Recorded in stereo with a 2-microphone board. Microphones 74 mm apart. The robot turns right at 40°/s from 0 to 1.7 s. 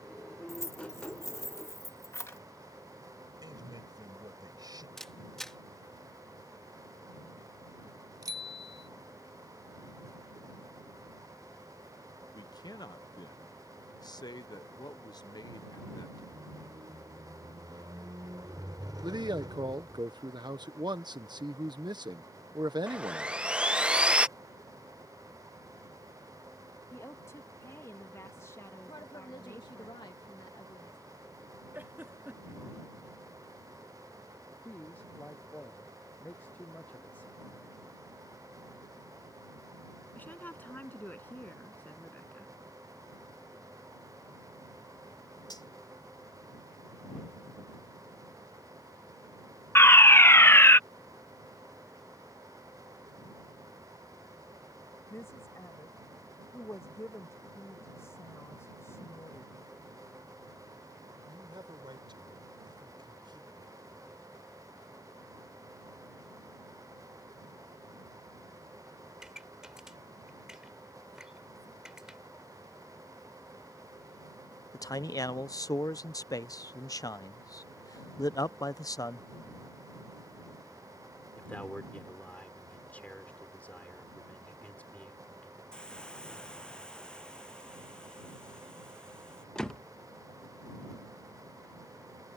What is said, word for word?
We cannot then say that what was made in that. Liddy, I called, go through the house at once and see who's missing, or if anyone is. The oak took pay in the vast shadows Part of her religion she derived from that ugliness. Cheese, like oil, makes too much of itself. We shan't have time to do it here, said Rebecca. Missus Abbott, who was given to hear the sounds, snorted. You have a right to it. The tiny animal soars in space and shines, lit up by the sun. If thou wert yet alive and cherished a desire of revenge against me,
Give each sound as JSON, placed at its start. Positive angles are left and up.
{"t": 0.5, "sound": "keys jangling", "side_deg": 40}
{"t": 3.4, "sound": "a man speaking", "side_deg": -60}
{"t": 5.0, "sound": "a camera shutter", "side_deg": 5}
{"t": 8.2, "sound": "a bicycle bell", "side_deg": -60}
{"t": 12.3, "sound": "a man speaking", "side_deg": 65}
{"t": 16.3, "sound": "a squeak", "side_deg": -65}
{"t": 19.0, "sound": "a man speaking", "side_deg": -75}
{"t": 22.9, "sound": "sawing", "side_deg": -15}
{"t": 26.9, "sound": "a woman speaking", "side_deg": 40}
{"t": 28.9, "sound": "a woman speaking", "side_deg": 75}
{"t": 31.7, "sound": "a giggle", "side_deg": -30}
{"t": 34.6, "sound": "a man speaking", "side_deg": 25}
{"t": 40.1, "sound": "a woman speaking", "side_deg": 25}
{"t": 45.5, "sound": "cutlery clinking", "side_deg": 70}
{"t": 49.8, "sound": "a fire alarm", "side_deg": 30}
{"t": 55.1, "sound": "a woman speaking", "side_deg": 35}
{"t": 61.3, "sound": "a man speaking", "side_deg": -80}
{"t": 69.2, "sound": "a pop", "side_deg": -10}
{"t": 74.7, "sound": "a man speaking", "side_deg": 55}
{"t": 81.3, "sound": "a man speaking", "side_deg": 20}
{"t": 85.7, "sound": "a hiss", "side_deg": 10}
{"t": 89.5, "sound": "a door slam", "side_deg": 10}